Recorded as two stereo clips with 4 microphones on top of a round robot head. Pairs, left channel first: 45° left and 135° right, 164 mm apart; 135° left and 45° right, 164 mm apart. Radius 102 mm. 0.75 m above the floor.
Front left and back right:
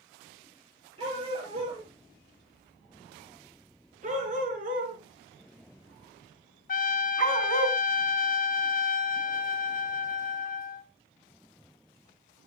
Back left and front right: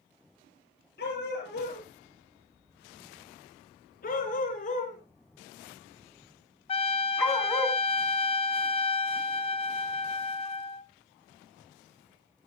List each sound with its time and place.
1.0 s a dog barking: 165° left, 8.5 m; by 7.7 s 125° right, 2.5 m
6.7 s a trumpet: 80° left, 1.1 m